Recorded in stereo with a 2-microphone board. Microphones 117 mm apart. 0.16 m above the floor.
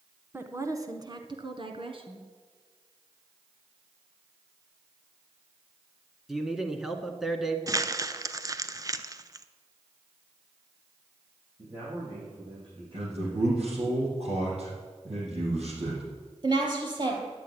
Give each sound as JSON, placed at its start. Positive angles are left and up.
{"t": 0.3, "sound": "a woman speaking", "side_deg": -20, "distance_m": 1.2}
{"t": 6.3, "sound": "a man speaking", "side_deg": -5, "distance_m": 1.4}
{"t": 7.7, "sound": "crumpling", "side_deg": -30, "distance_m": 0.6}
{"t": 11.6, "sound": "a man speaking", "side_deg": -50, "distance_m": 7.0}
{"t": 12.9, "sound": "a man speaking", "side_deg": -65, "distance_m": 5.5}
{"t": 16.4, "sound": "a woman speaking", "side_deg": -45, "distance_m": 3.5}